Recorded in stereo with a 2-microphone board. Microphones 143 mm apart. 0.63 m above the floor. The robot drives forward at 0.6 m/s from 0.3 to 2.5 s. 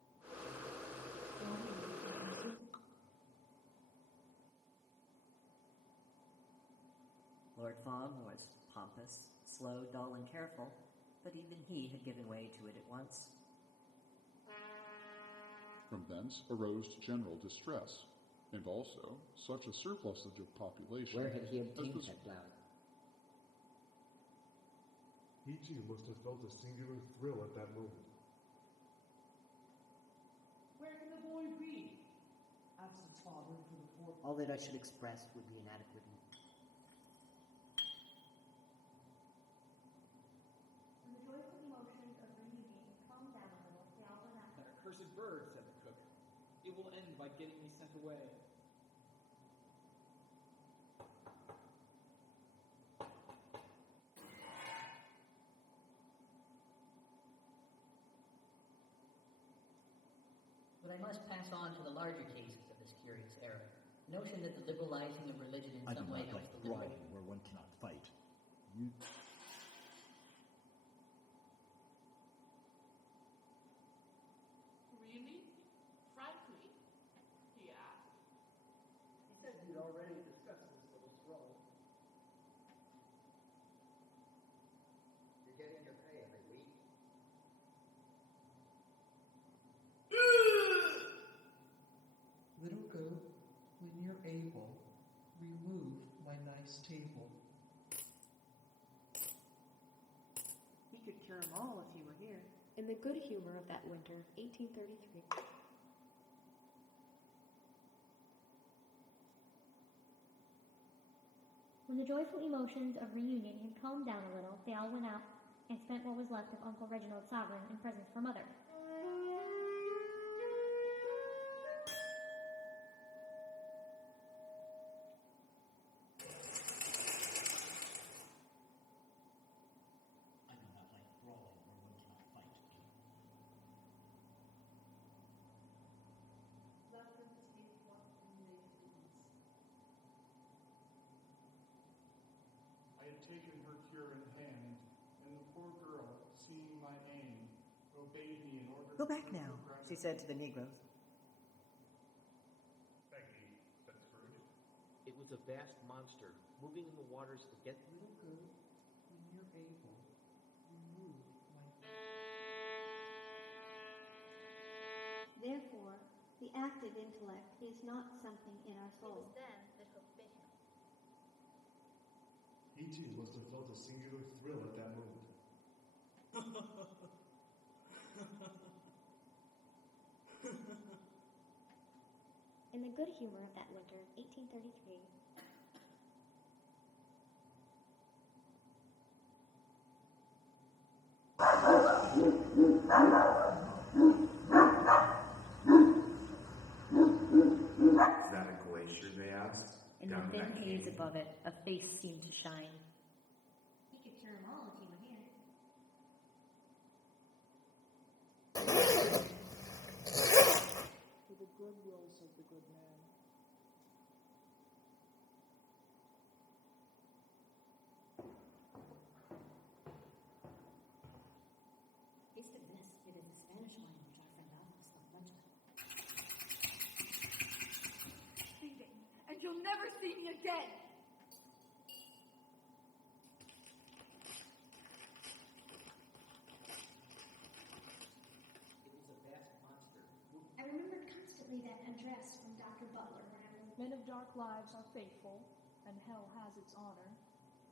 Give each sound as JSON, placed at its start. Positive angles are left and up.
{"t": 1.4, "sound": "a woman speaking", "side_deg": -50, "distance_m": 2.5}
{"t": 2.7, "sound": "dripping", "side_deg": 55, "distance_m": 0.6}
{"t": 7.6, "sound": "a man speaking", "side_deg": 15, "distance_m": 1.1}
{"t": 14.5, "sound": "a trumpet", "side_deg": 35, "distance_m": 3.0}
{"t": 15.9, "sound": "a man speaking", "side_deg": -35, "distance_m": 0.8}
{"t": 21.1, "sound": "a man speaking", "side_deg": -35, "distance_m": 1.0}
{"t": 25.4, "sound": "a man speaking", "side_deg": 35, "distance_m": 1.9}
{"t": 30.8, "sound": "a woman speaking", "side_deg": -15, "distance_m": 4.0}
{"t": 34.2, "sound": "a man speaking", "side_deg": 25, "distance_m": 1.5}
{"t": 36.3, "sound": "a clink", "side_deg": 20, "distance_m": 3.0}
{"t": 41.0, "sound": "a woman speaking", "side_deg": -25, "distance_m": 4.0}
{"t": 44.6, "sound": "a man speaking", "side_deg": -45, "distance_m": 1.6}
{"t": 51.0, "sound": "knocking", "side_deg": -45, "distance_m": 1.8}
{"t": 54.2, "sound": "dishes clattering", "side_deg": -85, "distance_m": 6.5}
{"t": 60.8, "sound": "a man speaking", "side_deg": 35, "distance_m": 3.5}
{"t": 65.9, "sound": "a man speaking", "side_deg": 25, "distance_m": 0.9}
{"t": 69.0, "sound": "crushing", "side_deg": -35, "distance_m": 10.0}
{"t": 74.9, "sound": "a woman speaking", "side_deg": 0, "distance_m": 3.0}
{"t": 79.3, "sound": "a man speaking", "side_deg": 10, "distance_m": 9.0}
{"t": 85.4, "sound": "a man speaking", "side_deg": -10, "distance_m": 8.5}
{"t": 90.1, "sound": "a scream", "side_deg": 45, "distance_m": 2.5}
{"t": 92.6, "sound": "a woman speaking", "side_deg": -75, "distance_m": 3.0}
{"t": 97.9, "sound": "a dropped coin", "side_deg": 60, "distance_m": 0.7}
{"t": 100.9, "sound": "a woman speaking", "side_deg": -20, "distance_m": 1.3}
{"t": 102.8, "sound": "a woman speaking", "side_deg": 55, "distance_m": 1.3}
{"t": 105.3, "sound": "a splash", "side_deg": 25, "distance_m": 1.2}
{"t": 111.9, "sound": "a woman speaking", "side_deg": -40, "distance_m": 0.9}
{"t": 118.7, "sound": "a flute", "side_deg": 55, "distance_m": 8.0}
{"t": 121.9, "sound": "a clink", "side_deg": -25, "distance_m": 1.7}
{"t": 126.2, "sound": "a bird", "side_deg": 65, "distance_m": 3.0}
{"t": 130.5, "sound": "a man speaking", "side_deg": 75, "distance_m": 4.5}
{"t": 132.7, "sound": "a microwave", "side_deg": -55, "distance_m": 7.5}
{"t": 136.8, "sound": "a woman speaking", "side_deg": -80, "distance_m": 9.0}
{"t": 143.0, "sound": "a man speaking", "side_deg": -40, "distance_m": 5.5}
{"t": 149.0, "sound": "a man speaking", "side_deg": 20, "distance_m": 0.9}
{"t": 153.1, "sound": "a man speaking", "side_deg": -25, "distance_m": 9.0}
{"t": 155.1, "sound": "a man speaking", "side_deg": 10, "distance_m": 1.5}
{"t": 157.9, "sound": "a woman speaking", "side_deg": 65, "distance_m": 2.5}
{"t": 161.8, "sound": "a violin", "side_deg": 10, "distance_m": 0.6}
{"t": 165.4, "sound": "a woman speaking", "side_deg": 25, "distance_m": 1.6}
{"t": 169.0, "sound": "a woman speaking", "side_deg": -5, "distance_m": 2.0}
{"t": 172.8, "sound": "a man speaking", "side_deg": -75, "distance_m": 5.0}
{"t": 176.3, "sound": "laughter", "side_deg": 65, "distance_m": 2.0}
{"t": 182.7, "sound": "a woman speaking", "side_deg": 45, "distance_m": 1.0}
{"t": 185.4, "sound": "a cough", "side_deg": -45, "distance_m": 4.5}
{"t": 191.4, "sound": "a dog barking", "side_deg": 20, "distance_m": 1.5}
{"t": 198.2, "sound": "a man speaking", "side_deg": -15, "distance_m": 7.5}
{"t": 200.0, "sound": "a woman speaking", "side_deg": 15, "distance_m": 1.5}
{"t": 203.9, "sound": "a woman speaking", "side_deg": -80, "distance_m": 3.5}
{"t": 208.6, "sound": "a zipper", "side_deg": 25, "distance_m": 0.7}
{"t": 211.3, "sound": "a woman speaking", "side_deg": -25, "distance_m": 0.9}
{"t": 218.2, "sound": "footsteps", "side_deg": 15, "distance_m": 3.5}
{"t": 222.3, "sound": "a woman speaking", "side_deg": 60, "distance_m": 5.5}
{"t": 225.8, "sound": "scissors", "side_deg": 85, "distance_m": 3.5}
{"t": 228.6, "sound": "a shout", "side_deg": -15, "distance_m": 1.5}
{"t": 231.3, "sound": "cutlery clinking", "side_deg": -85, "distance_m": 5.5}
{"t": 233.2, "sound": "tearing paper", "side_deg": 60, "distance_m": 1.3}
{"t": 238.8, "sound": "a man speaking", "side_deg": -75, "distance_m": 4.5}
{"t": 240.6, "sound": "a woman speaking", "side_deg": -80, "distance_m": 5.0}
{"t": 243.8, "sound": "a woman speaking", "side_deg": 25, "distance_m": 0.9}